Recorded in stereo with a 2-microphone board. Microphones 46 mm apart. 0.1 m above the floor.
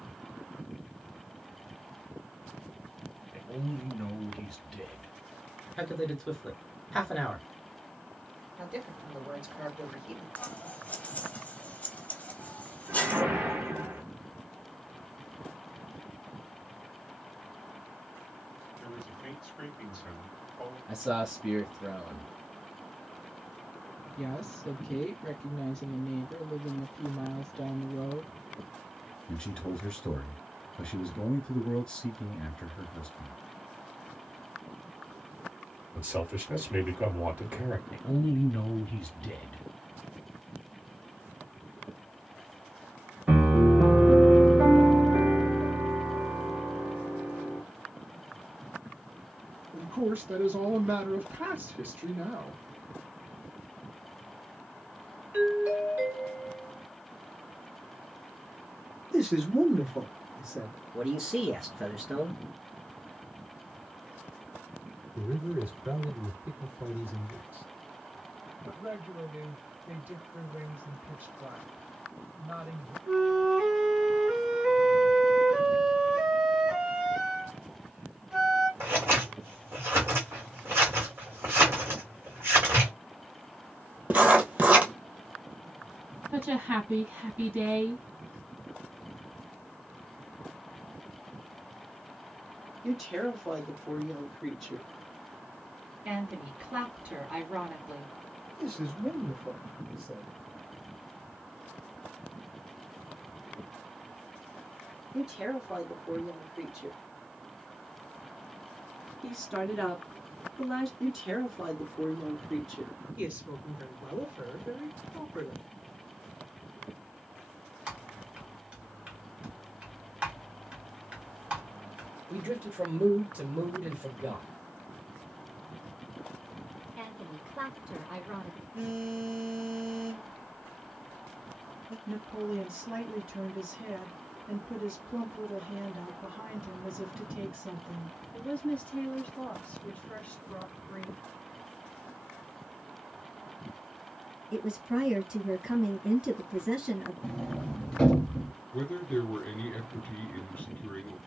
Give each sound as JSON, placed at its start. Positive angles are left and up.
{"t": 3.3, "sound": "a man speaking", "side_deg": -5, "distance_m": 2.0}
{"t": 5.8, "sound": "a man speaking", "side_deg": 5, "distance_m": 1.2}
{"t": 8.6, "sound": "a man speaking", "side_deg": -20, "distance_m": 1.9}
{"t": 10.3, "sound": "scissors", "side_deg": 35, "distance_m": 0.6}
{"t": 12.9, "sound": "a whoosh", "side_deg": -50, "distance_m": 0.9}
{"t": 18.8, "sound": "a man speaking", "side_deg": -15, "distance_m": 2.0}
{"t": 20.9, "sound": "a man speaking", "side_deg": -10, "distance_m": 1.2}
{"t": 24.2, "sound": "a woman speaking", "side_deg": 5, "distance_m": 1.6}
{"t": 29.3, "sound": "a man speaking", "side_deg": 20, "distance_m": 1.1}
{"t": 36.0, "sound": "a man speaking", "side_deg": -35, "distance_m": 1.9}
{"t": 37.9, "sound": "a man speaking", "side_deg": 20, "distance_m": 1.1}
{"t": 43.3, "sound": "a piano", "side_deg": -35, "distance_m": 1.1}
{"t": 49.7, "sound": "a man speaking", "side_deg": -45, "distance_m": 1.5}
{"t": 55.3, "sound": "a doorbell", "side_deg": -35, "distance_m": 1.8}
{"t": 59.1, "sound": "a man speaking", "side_deg": -15, "distance_m": 1.1}
{"t": 60.9, "sound": "a man speaking", "side_deg": 0, "distance_m": 1.6}
{"t": 65.2, "sound": "a man speaking", "side_deg": -45, "distance_m": 2.5}
{"t": 68.6, "sound": "a woman speaking", "side_deg": -45, "distance_m": 2.0}
{"t": 73.0, "sound": "a flute", "side_deg": -15, "distance_m": 1.1}
{"t": 78.8, "sound": "scissors", "side_deg": -55, "distance_m": 1.7}
{"t": 84.1, "sound": "writing", "side_deg": -35, "distance_m": 0.8}
{"t": 86.3, "sound": "a woman speaking", "side_deg": -40, "distance_m": 1.7}
{"t": 92.8, "sound": "a woman speaking", "side_deg": -5, "distance_m": 1.5}
{"t": 96.0, "sound": "a woman speaking", "side_deg": -25, "distance_m": 1.8}
{"t": 98.6, "sound": "a man speaking", "side_deg": -10, "distance_m": 1.7}
{"t": 105.1, "sound": "a woman speaking", "side_deg": -15, "distance_m": 1.4}
{"t": 109.2, "sound": "a woman speaking", "side_deg": 5, "distance_m": 1.2}
{"t": 111.0, "sound": "a woman speaking", "side_deg": -5, "distance_m": 1.1}
{"t": 113.2, "sound": "a woman speaking", "side_deg": -35, "distance_m": 2.0}
{"t": 117.9, "sound": "typing on a keyboard", "side_deg": -25, "distance_m": 1.6}
{"t": 122.3, "sound": "a man speaking", "side_deg": -35, "distance_m": 1.9}
{"t": 127.0, "sound": "a woman speaking", "side_deg": -15, "distance_m": 1.2}
{"t": 128.7, "sound": "a phone buzzing", "side_deg": -50, "distance_m": 1.6}
{"t": 132.1, "sound": "a woman speaking", "side_deg": -20, "distance_m": 1.6}
{"t": 138.3, "sound": "a woman speaking", "side_deg": 30, "distance_m": 1.2}
{"t": 144.5, "sound": "a woman speaking", "side_deg": -20, "distance_m": 1.3}
{"t": 147.2, "sound": "a sliding door", "side_deg": 15, "distance_m": 1.4}
{"t": 148.7, "sound": "a man speaking", "side_deg": 20, "distance_m": 1.2}